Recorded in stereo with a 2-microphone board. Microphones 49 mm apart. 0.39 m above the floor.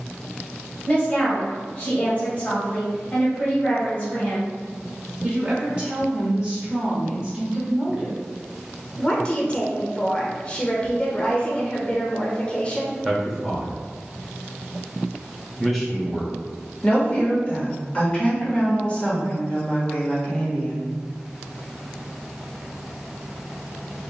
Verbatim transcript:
Miss Gallup, she answered softly, and a pretty reverence for him. Did you ever tell him the strong, instinctive motive? What do you take me for? She repeated, rising in her bitter mortification. Chapter five. Mission work. No fear of that. I've tramped around all summer and know my way like an Indian.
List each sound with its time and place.
0.9 s a woman speaking: 25° left (ahead or behind), 1.6 m
5.2 s a woman speaking: 20° right (ahead or behind), 1.0 m
9.0 s a woman speaking: 25° left (ahead or behind), 0.8 m
13.1 s a man speaking: centre (ahead or behind), 1.2 m
16.8 s a woman speaking: 30° left (ahead or behind), 1.4 m